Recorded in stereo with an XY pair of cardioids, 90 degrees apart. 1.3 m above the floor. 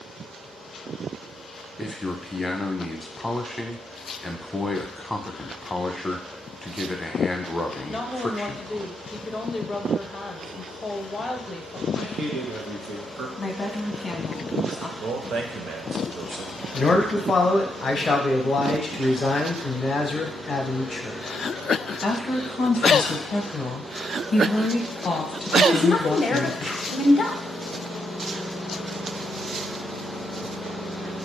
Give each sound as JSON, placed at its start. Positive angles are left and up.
{"t": 1.8, "sound": "a man speaking", "azimuth_deg": 15, "distance_m": 0.6}
{"t": 7.9, "sound": "a woman speaking", "azimuth_deg": 35, "distance_m": 0.6}
{"t": 11.9, "sound": "a man speaking", "azimuth_deg": -65, "distance_m": 0.8}
{"t": 13.4, "sound": "a woman speaking", "azimuth_deg": 40, "distance_m": 0.8}
{"t": 15.0, "sound": "a man speaking", "azimuth_deg": -65, "distance_m": 0.6}
{"t": 16.7, "sound": "a man speaking", "azimuth_deg": 50, "distance_m": 0.7}
{"t": 22.0, "sound": "a woman speaking", "azimuth_deg": 45, "distance_m": 0.7}
{"t": 25.6, "sound": "a woman speaking", "azimuth_deg": 60, "distance_m": 0.6}